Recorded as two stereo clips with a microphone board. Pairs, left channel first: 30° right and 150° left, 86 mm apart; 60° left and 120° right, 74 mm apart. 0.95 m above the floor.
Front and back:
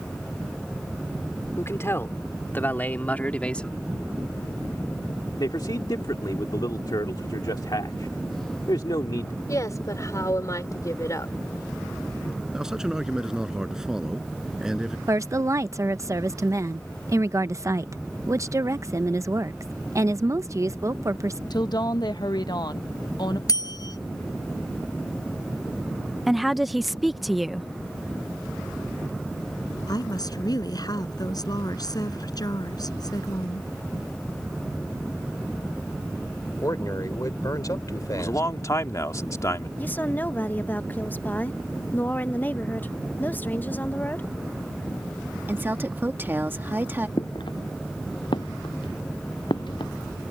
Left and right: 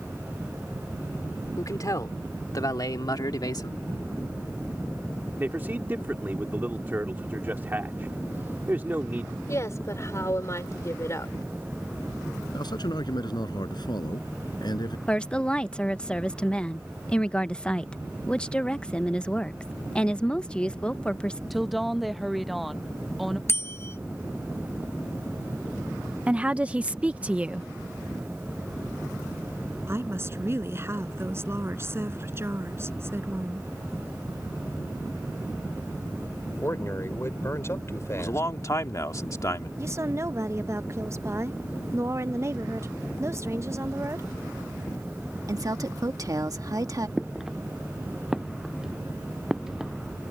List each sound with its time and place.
1.6 s a man speaking: 25° left; by 3.7 s 45° left
5.4 s a man speaking: 60° right
9.5 s a woman speaking: 15° left
12.5 s a man speaking: 65° left
15.1 s a woman speaking: 130° left
21.5 s a woman speaking: 30° right
23.5 s a bell: 5° left
26.3 s a woman speaking: 120° right
29.9 s a woman speaking: 65° right
36.6 s a man speaking: 10° left
38.1 s a man speaking: 20° left
39.8 s a woman speaking: 90° right
45.5 s a woman speaking: 150° right
47.2 s footsteps: 35° right; by 50.3 s 40° right